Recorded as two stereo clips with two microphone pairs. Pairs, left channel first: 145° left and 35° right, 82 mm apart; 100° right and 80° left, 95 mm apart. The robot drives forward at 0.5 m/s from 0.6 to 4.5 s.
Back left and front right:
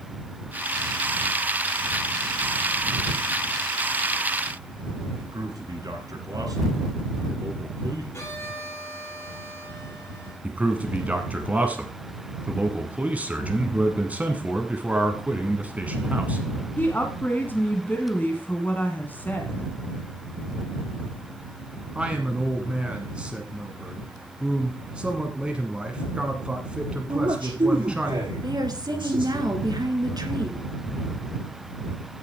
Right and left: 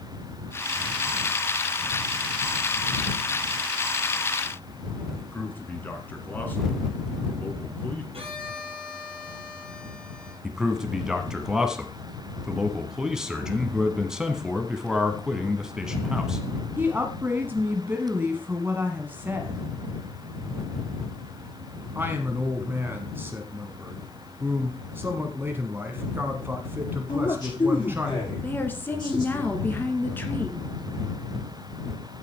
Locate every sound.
5.2 s a man speaking: 35° right, 2 m
8.1 s a violin: 90° left, 4 m
10.4 s a man speaking: 10° left, 1.4 m
16.8 s a woman speaking: 120° left, 1.1 m
21.9 s a man speaking: 35° left, 1.3 m
27.1 s a man speaking: 55° right, 8 m
28.4 s a woman speaking: 35° right, 1.6 m